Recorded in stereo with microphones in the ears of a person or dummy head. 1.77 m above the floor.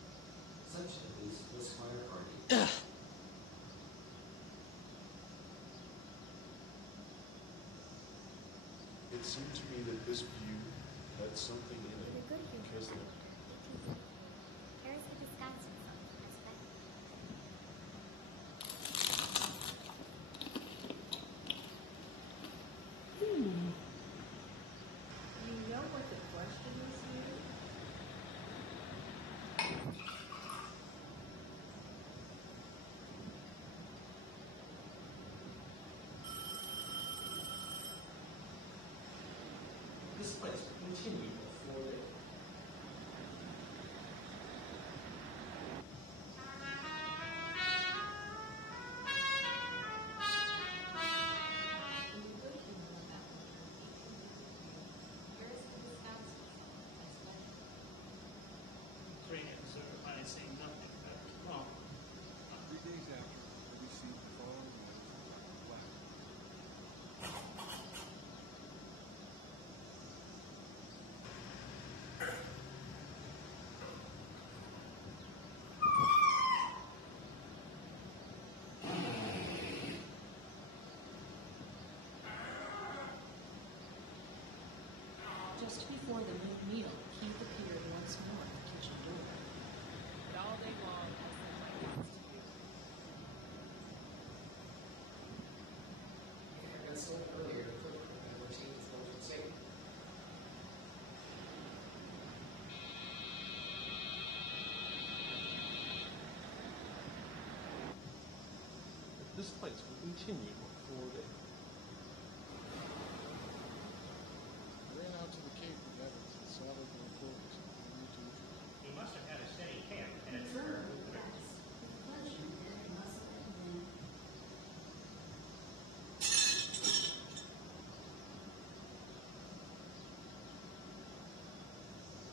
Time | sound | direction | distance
0.7 | a man speaking | 15° right (ahead or behind) | 7 m
2.5 | a gasp | 55° left (ahead or behind) | 0.5 m
9.1 | a man speaking | 35° left (ahead or behind) | 1.9 m
12.1 | a woman speaking | 60° right (ahead or behind) | 1.2 m
18.6 | chewing | 25° left (ahead or behind) | 0.7 m
25.4 | a woman speaking | 30° right (ahead or behind) | 1.3 m
29.6 | a clink | 20° left (ahead or behind) | 1.3 m
36.2 | a phone ringing | 45° right (ahead or behind) | 1.5 m
40.0 | a man speaking | 10° left (ahead or behind) | 7 m
46.4 | a trumpet | 5° left (ahead or behind) | 8 m
52.1 | a woman speaking | 40° right (ahead or behind) | 5.5 m
59.1 | a woman speaking | 55° left (ahead or behind) | 2.5 m
62.7 | a man speaking | 50° right (ahead or behind) | 0.9 m
67.2 | a zipper | 10° right (ahead or behind) | 2 m
72.2 | a baby crying | 55° left (ahead or behind) | 3.5 m
78.8 | a drill | 20° left (ahead or behind) | 5 m
82.2 | a shout | 30° left (ahead or behind) | 6.5 m
85.6 | a woman speaking | 65° right (ahead or behind) | 2.0 m
90.3 | a woman speaking | 35° right (ahead or behind) | 0.6 m
96.5 | a man speaking | 30° right (ahead or behind) | 6 m
102.7 | a buzzer | 35° left (ahead or behind) | 5 m
109.2 | a man speaking | centre (ahead or behind) | 0.7 m
112.5 | an explosion | 30° left (ahead or behind) | 7.5 m
114.9 | a man speaking | 45° left (ahead or behind) | 0.8 m
118.8 | a man speaking | centre (ahead or behind) | 2.5 m
120.3 | a woman speaking | 15° right (ahead or behind) | 7 m
126.2 | a rattle | 55° right (ahead or behind) | 2.5 m